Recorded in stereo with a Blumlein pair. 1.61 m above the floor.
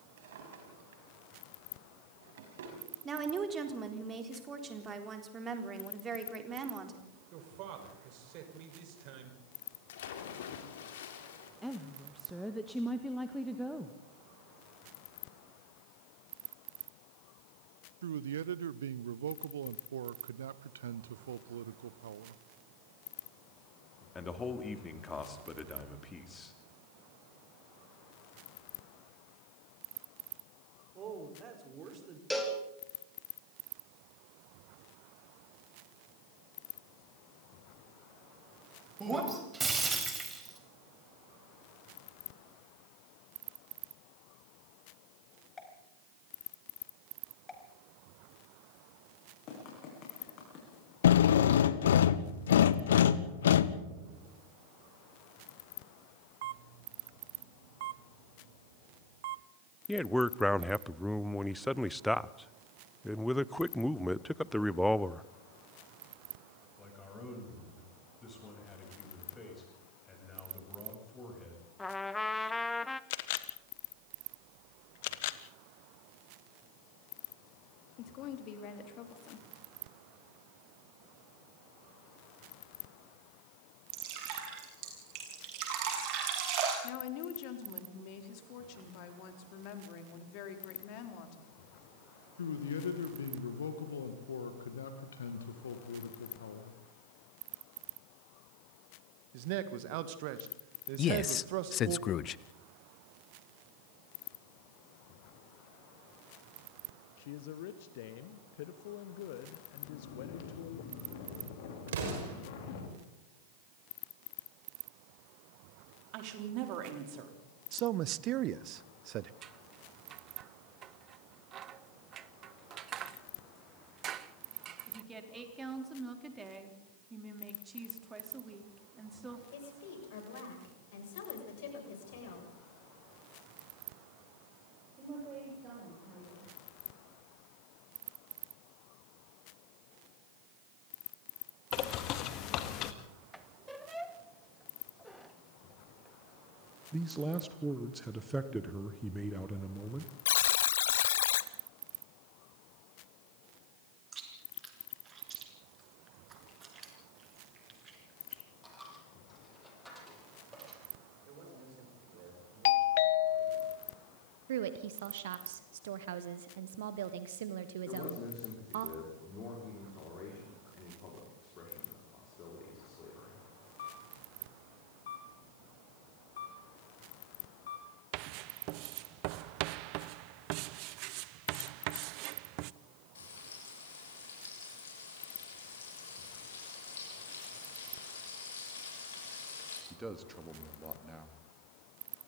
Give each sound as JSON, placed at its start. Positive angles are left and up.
{"t": 0.2, "sound": "a drawer", "azimuth_deg": -60, "distance_m": 5.0}
{"t": 3.0, "sound": "a woman speaking", "azimuth_deg": -20, "distance_m": 3.5}
{"t": 7.3, "sound": "a man speaking", "azimuth_deg": -45, "distance_m": 5.0}
{"t": 9.9, "sound": "a splash", "azimuth_deg": 60, "distance_m": 2.5}
{"t": 11.6, "sound": "a woman speaking", "azimuth_deg": 0, "distance_m": 1.5}
{"t": 18.0, "sound": "a man speaking", "azimuth_deg": -65, "distance_m": 0.8}
{"t": 24.1, "sound": "a man speaking", "azimuth_deg": 15, "distance_m": 3.0}
{"t": 30.9, "sound": "a woman speaking", "azimuth_deg": -30, "distance_m": 5.0}
{"t": 32.3, "sound": "a cowbell", "azimuth_deg": 0, "distance_m": 3.5}
{"t": 39.0, "sound": "breaking glass", "azimuth_deg": -15, "distance_m": 4.5}
{"t": 45.6, "sound": "a pop", "azimuth_deg": 15, "distance_m": 4.5}
{"t": 49.5, "sound": "running footsteps", "azimuth_deg": 40, "distance_m": 8.0}
{"t": 51.0, "sound": "a drill", "azimuth_deg": 60, "distance_m": 0.9}
{"t": 56.4, "sound": "a camera shutter", "azimuth_deg": -55, "distance_m": 0.6}
{"t": 59.9, "sound": "a man speaking", "azimuth_deg": 5, "distance_m": 0.6}
{"t": 66.8, "sound": "a man speaking", "azimuth_deg": 15, "distance_m": 9.0}
{"t": 71.8, "sound": "a trumpet", "azimuth_deg": 10, "distance_m": 0.8}
{"t": 73.1, "sound": "a camera shutter", "azimuth_deg": 50, "distance_m": 1.3}
{"t": 78.0, "sound": "a woman speaking", "azimuth_deg": 35, "distance_m": 3.0}
{"t": 83.9, "sound": "dripping", "azimuth_deg": -40, "distance_m": 8.0}
{"t": 86.8, "sound": "a woman speaking", "azimuth_deg": 45, "distance_m": 4.0}
{"t": 92.4, "sound": "a man speaking", "azimuth_deg": 65, "distance_m": 1.9}
{"t": 99.3, "sound": "a man speaking", "azimuth_deg": -45, "distance_m": 1.8}
{"t": 101.0, "sound": "a man speaking", "azimuth_deg": 30, "distance_m": 0.8}
{"t": 107.2, "sound": "a man speaking", "azimuth_deg": 50, "distance_m": 1.2}
{"t": 109.8, "sound": "snoring", "azimuth_deg": 50, "distance_m": 4.0}
{"t": 111.9, "sound": "an explosion", "azimuth_deg": -60, "distance_m": 6.0}
{"t": 116.1, "sound": "a woman speaking", "azimuth_deg": -40, "distance_m": 4.0}
{"t": 117.7, "sound": "a man speaking", "azimuth_deg": -35, "distance_m": 0.8}
{"t": 119.4, "sound": "scissors", "azimuth_deg": -30, "distance_m": 0.9}
{"t": 124.9, "sound": "a woman speaking", "azimuth_deg": -15, "distance_m": 4.0}
{"t": 129.5, "sound": "a woman speaking", "azimuth_deg": 55, "distance_m": 7.0}
{"t": 135.0, "sound": "a woman speaking", "azimuth_deg": -30, "distance_m": 9.0}
{"t": 141.7, "sound": "a bird", "azimuth_deg": 35, "distance_m": 1.8}
{"t": 143.3, "sound": "a squeak", "azimuth_deg": 0, "distance_m": 1.8}
{"t": 146.9, "sound": "a man speaking", "azimuth_deg": -10, "distance_m": 1.3}
{"t": 150.2, "sound": "a buzzer", "azimuth_deg": 60, "distance_m": 0.7}
{"t": 154.1, "sound": "chewing", "azimuth_deg": -20, "distance_m": 5.0}
{"t": 158.6, "sound": "a dropped coin", "azimuth_deg": -5, "distance_m": 7.5}
{"t": 161.3, "sound": "a man speaking", "azimuth_deg": -45, "distance_m": 7.0}
{"t": 162.7, "sound": "a doorbell", "azimuth_deg": 55, "distance_m": 0.8}
{"t": 164.5, "sound": "a woman speaking", "azimuth_deg": -60, "distance_m": 1.2}
{"t": 167.9, "sound": "a man speaking", "azimuth_deg": 30, "distance_m": 5.5}
{"t": 173.8, "sound": "a camera shutter", "azimuth_deg": 60, "distance_m": 3.0}
{"t": 178.1, "sound": "writing", "azimuth_deg": -45, "distance_m": 0.5}
{"t": 183.2, "sound": "frying", "azimuth_deg": 65, "distance_m": 7.5}
{"t": 189.9, "sound": "a man speaking", "azimuth_deg": -10, "distance_m": 2.5}